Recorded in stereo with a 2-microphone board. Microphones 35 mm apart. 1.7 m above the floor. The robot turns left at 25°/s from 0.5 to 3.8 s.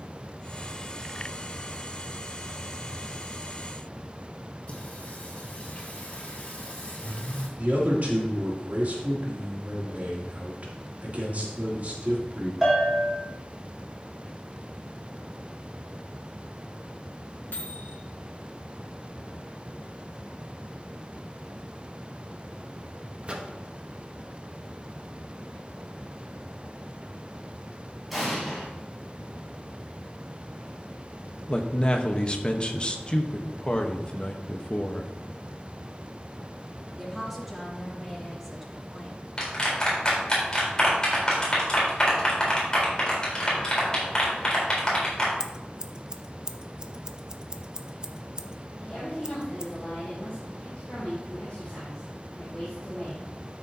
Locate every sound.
4.7 s singing: 40° left (ahead or behind), 2 m
7.6 s a man speaking: 50° right (ahead or behind), 2.5 m
12.6 s a bell: 5° right (ahead or behind), 4.5 m
17.5 s a microwave: 70° left (ahead or behind), 1.6 m
23.2 s a microwave: 30° right (ahead or behind), 1.1 m
28.1 s an explosion: centre (ahead or behind), 3.5 m
31.5 s a man speaking: 30° left (ahead or behind), 1.0 m
37.0 s a woman speaking: centre (ahead or behind), 2.5 m
39.4 s a clap: 20° left (ahead or behind), 3.5 m
45.4 s scissors: 30° right (ahead or behind), 0.6 m
48.8 s a woman speaking: 25° left (ahead or behind), 3 m